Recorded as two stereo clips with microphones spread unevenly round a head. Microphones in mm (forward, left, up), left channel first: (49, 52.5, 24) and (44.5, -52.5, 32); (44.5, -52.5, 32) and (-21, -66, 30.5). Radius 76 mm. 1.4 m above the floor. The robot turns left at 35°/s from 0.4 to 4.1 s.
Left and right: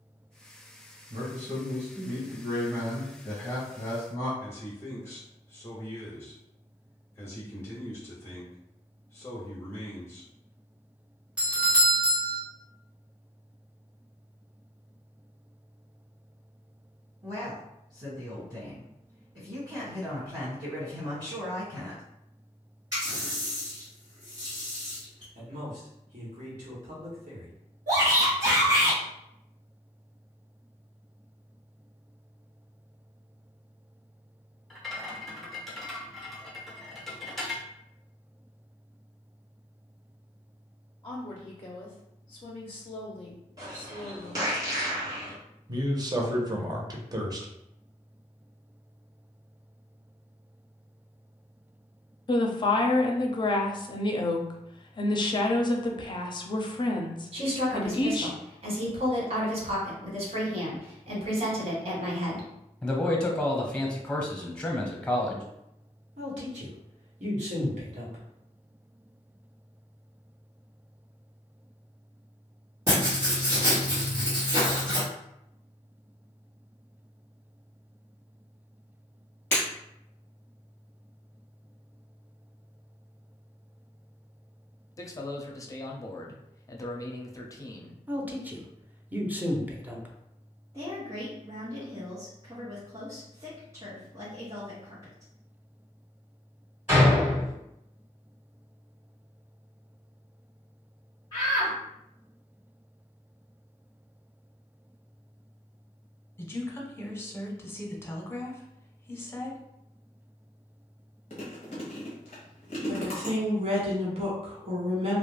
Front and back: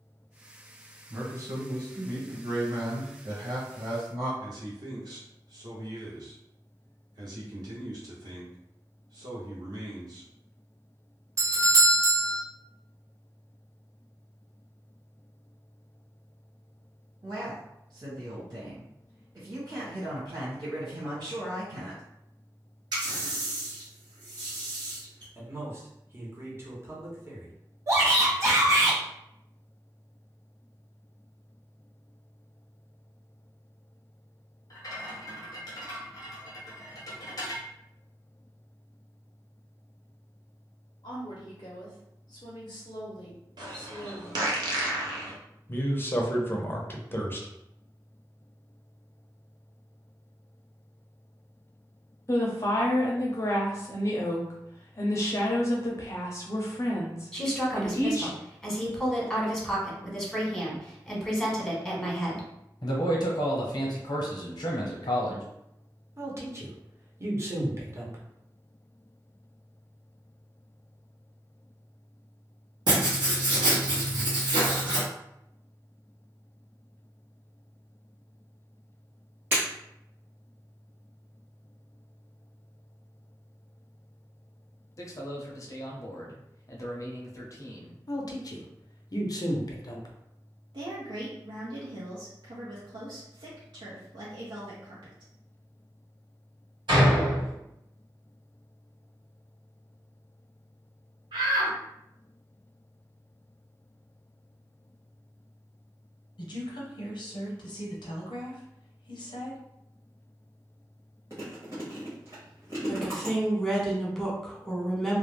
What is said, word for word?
Murchison needs to meet the gray man. The half hath not. As he thinks, so he is. As he continues to think, so he remains. Well, said the old dame, if you can't hit on a plan to get rid of him, I'm sure I can't. At most, he agreed to a public theory. Onward he goeth, swimming slowly, slowly. Muse suffered from Arctic thirst. Though the fire and the grass and the oak and the shadows of the past were friends. She struck on his pistol as he pulled it out of his pocket with his free hand and presented it at my head. And the boy took all the fancy courses and trimmings at college. I'll teach you. You'd soon pick up. Six fellows were to stay on board, and the remaining thirteen. I'll teach you. You'd soon pick up. They are great, rounded hills, covered with close, thick turf, like a velvet carpet. Ah! Did you come here, sir, to see the telegraph? He said. Like a thing read in a book or remembered.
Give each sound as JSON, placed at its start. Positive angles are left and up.
{"t": 1.1, "sound": "a man speaking", "azimuth_deg": -110, "distance_m": 1.3}
{"t": 4.4, "sound": "a man speaking", "azimuth_deg": 160, "distance_m": 0.8}
{"t": 11.4, "sound": "a doorbell", "azimuth_deg": -170, "distance_m": 0.5}
{"t": 17.2, "sound": "a man speaking", "azimuth_deg": -165, "distance_m": 1.6}
{"t": 22.9, "sound": "a running tap", "azimuth_deg": -165, "distance_m": 1.5}
{"t": 25.4, "sound": "a man speaking", "azimuth_deg": -115, "distance_m": 0.9}
{"t": 27.9, "sound": "a shout", "azimuth_deg": -125, "distance_m": 0.6}
{"t": 34.7, "sound": "a rattle", "azimuth_deg": -5, "distance_m": 0.6}
{"t": 41.0, "sound": "a woman speaking", "azimuth_deg": 35, "distance_m": 0.5}
{"t": 43.6, "sound": "a bird", "azimuth_deg": -160, "distance_m": 0.7}
{"t": 45.7, "sound": "a man speaking", "azimuth_deg": -45, "distance_m": 0.6}
{"t": 52.3, "sound": "a woman speaking", "azimuth_deg": 55, "distance_m": 0.5}
{"t": 57.3, "sound": "a woman speaking", "azimuth_deg": -75, "distance_m": 1.1}
{"t": 62.8, "sound": "a man speaking", "azimuth_deg": 10, "distance_m": 0.8}
{"t": 66.2, "sound": "a man speaking", "azimuth_deg": -120, "distance_m": 0.9}
{"t": 72.9, "sound": "writing", "azimuth_deg": -160, "distance_m": 1.6}
{"t": 79.5, "sound": "breaking glass", "azimuth_deg": 150, "distance_m": 1.5}
{"t": 85.0, "sound": "a man speaking", "azimuth_deg": 40, "distance_m": 0.6}
{"t": 88.1, "sound": "a man speaking", "azimuth_deg": -20, "distance_m": 0.5}
{"t": 90.7, "sound": "a woman speaking", "azimuth_deg": -160, "distance_m": 0.6}
{"t": 96.9, "sound": "a door slam", "azimuth_deg": -170, "distance_m": 1.5}
{"t": 101.3, "sound": "a shout", "azimuth_deg": 155, "distance_m": 1.2}
{"t": 106.4, "sound": "a woman speaking", "azimuth_deg": 20, "distance_m": 0.8}
{"t": 111.3, "sound": "chewing", "azimuth_deg": 125, "distance_m": 0.9}
{"t": 112.9, "sound": "a woman speaking", "azimuth_deg": -75, "distance_m": 1.1}